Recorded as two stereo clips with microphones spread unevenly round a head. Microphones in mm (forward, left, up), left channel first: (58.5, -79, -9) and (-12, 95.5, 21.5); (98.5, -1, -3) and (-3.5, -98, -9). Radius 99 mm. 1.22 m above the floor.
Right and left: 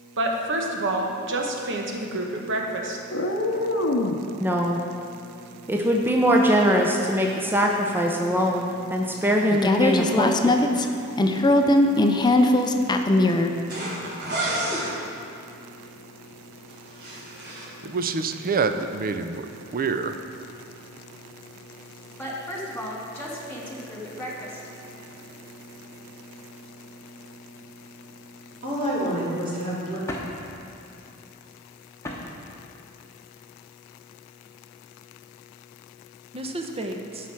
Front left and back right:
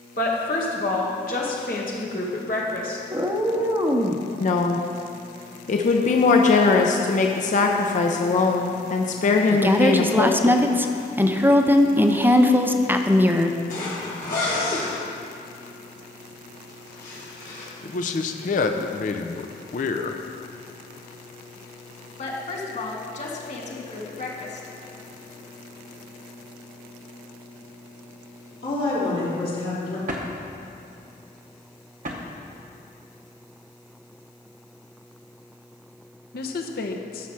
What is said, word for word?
But first of all, just fancy the group at breakfast. No. It would be more generous to make the sacrifice alone and spare him. He gathered his last nuggets and hurled them in handfuls at the mirror. It was his head that made him look queer. But first of all, just fancy the group at breakfast. All I wanted was to have a look. Missus Bates,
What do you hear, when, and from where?
0.2 s a woman speaking: 90° left, 1.2 m
3.1 s a cat meowing: 75° right, 0.8 m
4.4 s a woman speaking: 30° left, 0.7 m
9.5 s a woman speaking: 75° right, 0.6 m
13.7 s a zipper: 90° left, 3 m
17.8 s a man speaking: 70° left, 0.5 m
22.2 s a woman speaking: 15° left, 2 m
28.6 s a woman speaking: 65° left, 3.5 m
30.1 s a drawer: 150° right, 0.9 m
36.3 s a woman speaking: 50° left, 0.9 m